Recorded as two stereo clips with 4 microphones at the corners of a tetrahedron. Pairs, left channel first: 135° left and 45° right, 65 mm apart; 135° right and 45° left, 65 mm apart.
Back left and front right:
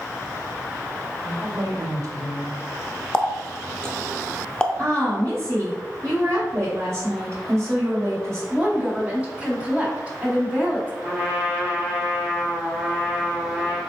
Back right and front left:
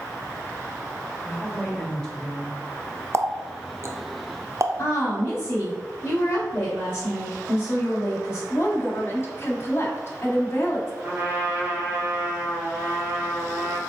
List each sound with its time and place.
1.2 s a woman speaking: 55° right, 1.4 m
3.1 s a running tap: 65° left, 0.5 m
4.8 s a woman speaking: 80° right, 1.6 m
8.5 s a woman speaking: 105° right, 1.0 m
11.0 s a trumpet: 10° left, 1.3 m